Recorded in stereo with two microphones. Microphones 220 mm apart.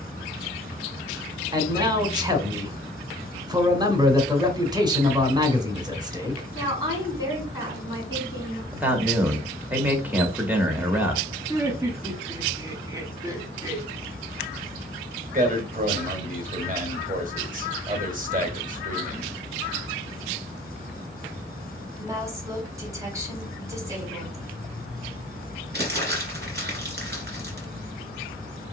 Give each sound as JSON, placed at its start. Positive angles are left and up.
{"t": 1.5, "sound": "a man speaking", "side_deg": -20, "distance_m": 1.0}
{"t": 6.5, "sound": "a woman speaking", "side_deg": -20, "distance_m": 3.0}
{"t": 8.7, "sound": "a man speaking", "side_deg": -10, "distance_m": 1.1}
{"t": 11.5, "sound": "laughter", "side_deg": -15, "distance_m": 2.0}
{"t": 15.3, "sound": "a man speaking", "side_deg": -40, "distance_m": 1.3}
{"t": 22.0, "sound": "a woman speaking", "side_deg": -15, "distance_m": 2.5}
{"t": 25.7, "sound": "crumpling", "side_deg": -50, "distance_m": 2.0}